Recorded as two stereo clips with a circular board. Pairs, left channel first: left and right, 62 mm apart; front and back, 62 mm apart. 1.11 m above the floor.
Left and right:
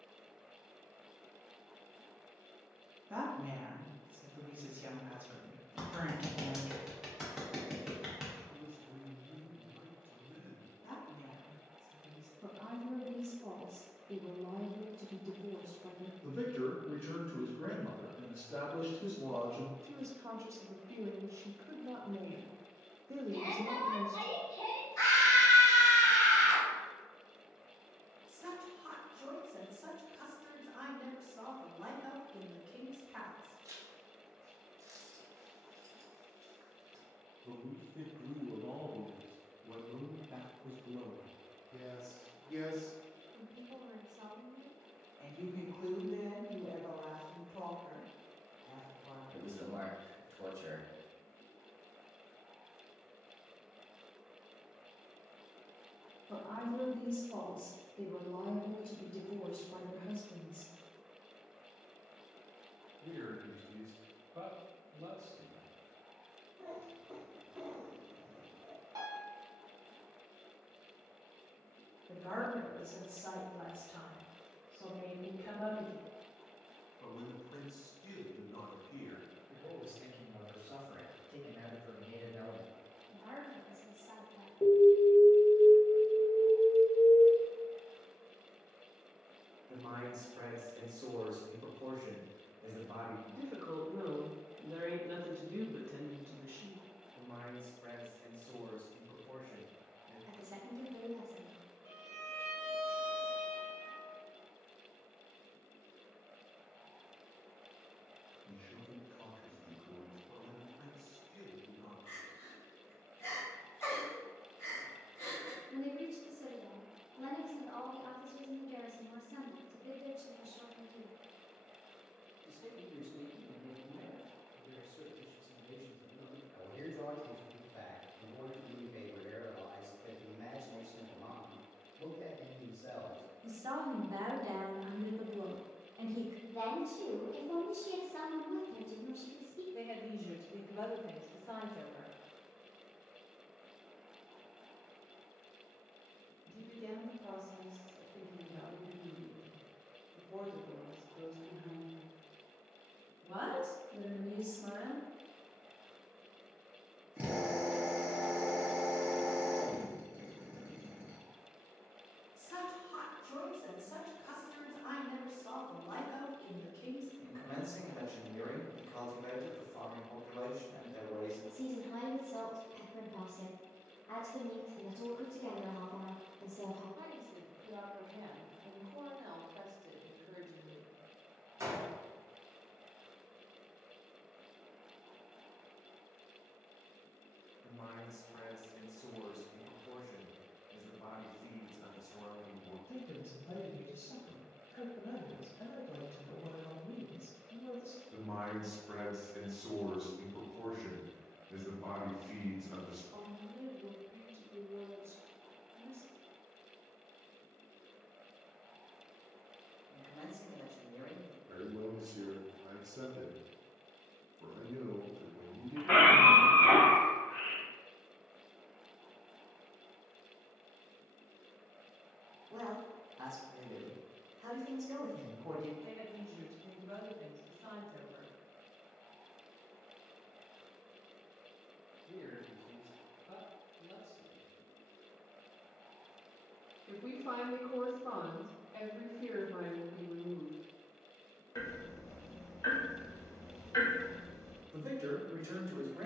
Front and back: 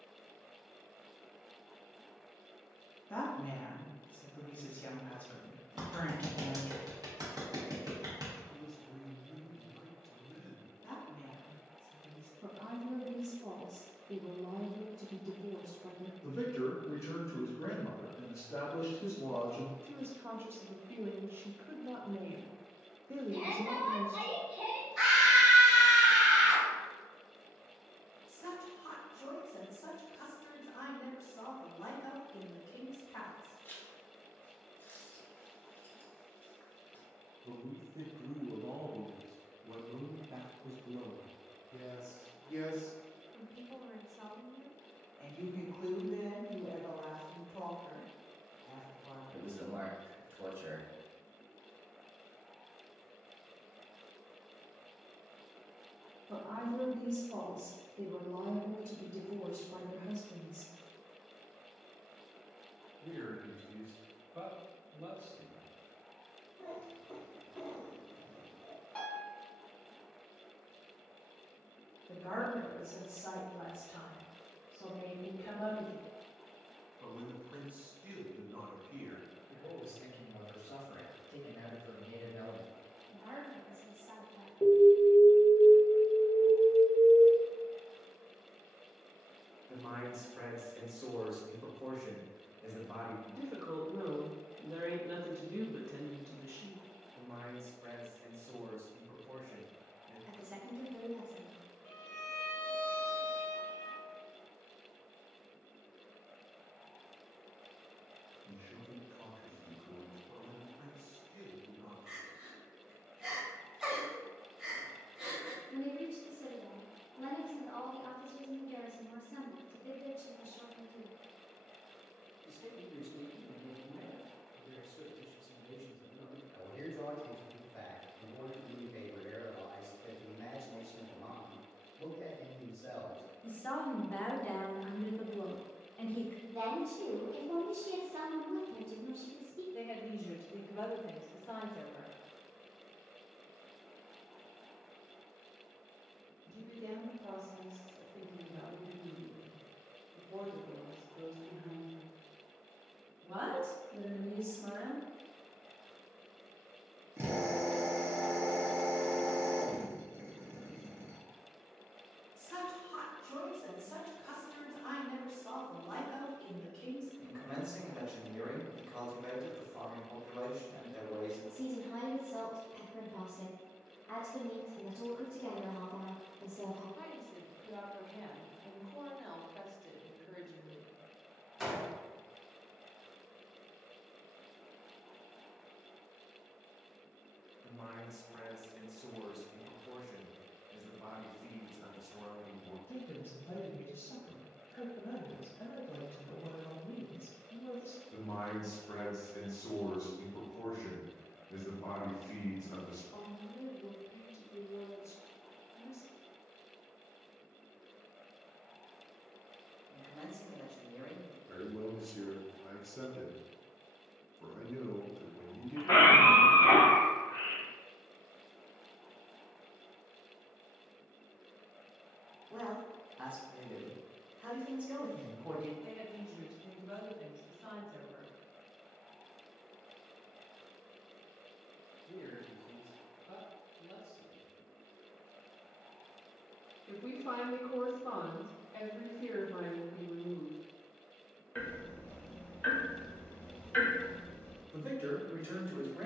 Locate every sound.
3.1 s a woman speaking: 45° right, 0.7 m
5.8 s a clap: 170° right, 0.9 m
8.5 s a man speaking: 80° right, 0.7 m
10.8 s a woman speaking: 75° left, 1.1 m
12.4 s a woman speaking: straight behind, 0.6 m
16.2 s a man speaking: 35° left, 1.5 m
19.8 s a woman speaking: 125° right, 0.5 m
23.3 s a shout: 110° left, 1.1 m
25.0 s a scream: 100° left, 0.9 m
28.3 s a woman speaking: 10° right, 1.1 m
33.6 s a zipper: 60° right, 0.7 m
37.4 s a man speaking: 150° right, 0.6 m
41.7 s a man speaking: 5° left, 1.4 m
43.3 s a woman speaking: 90° right, 0.5 m
45.2 s a woman speaking: 75° left, 1.6 m
49.3 s a man speaking: 125° right, 1.4 m
56.3 s a woman speaking: 160° left, 1.2 m
63.0 s a man speaking: 120° right, 1.1 m
66.6 s a cat meowing: 55° right, 0.8 m
69.0 s a piano: 75° right, 0.7 m
72.1 s a woman speaking: 30° left, 0.8 m
77.0 s a man speaking: 115° left, 0.7 m
79.5 s a man speaking: 15° right, 1.0 m
83.1 s a woman speaking: 125° right, 1.3 m
84.6 s an alarm: 60° left, 0.7 m
89.7 s a man speaking: 95° right, 0.9 m
93.3 s a woman speaking: 135° right, 0.8 m
97.2 s a man speaking: 155° left, 0.9 m
100.3 s a woman speaking: 105° right, 0.7 m
101.8 s a violin: 75° left, 1.3 m
108.5 s a man speaking: 155° left, 0.9 m
110.3 s a man speaking: 175° left, 1.7 m
112.1 s crying: 105° left, 1.1 m
115.7 s a woman speaking: 55° left, 1.8 m
122.4 s a man speaking: 90° left, 1.7 m
126.5 s a man speaking: 60° left, 2.0 m
133.4 s a woman speaking: 65° right, 0.6 m
136.5 s a woman speaking: 135° left, 1.0 m
139.7 s a woman speaking: 50° left, 1.9 m
146.5 s a woman speaking: straight behind, 1.2 m
153.2 s a woman speaking: 155° right, 0.8 m
157.2 s a drill: 145° right, 0.7 m
162.4 s a woman speaking: 80° left, 1.8 m
167.2 s a man speaking: 105° left, 1.3 m
171.5 s a woman speaking: 75° left, 0.9 m
177.0 s a woman speaking: 85° right, 0.6 m
181.6 s a gunshot: 95° right, 0.7 m
187.6 s a man speaking: 95° left, 0.7 m
192.9 s a woman speaking: 50° left, 0.6 m
198.1 s a man speaking: 5° right, 0.7 m
203.1 s a woman speaking: 40° right, 0.5 m
209.9 s a man speaking: 80° left, 1.1 m
211.5 s a man speaking: 90° right, 0.6 m
215.8 s a scream: 30° left, 1.4 m
222.5 s a man speaking: 110° right, 0.9 m
225.8 s a woman speaking: 105° right, 1.6 m
232.1 s a man speaking: 45° left, 1.9 m
236.9 s a woman speaking: 55° left, 1.6 m
241.6 s ticking: 65° left, 0.6 m
244.7 s a man speaking: 125° right, 1.1 m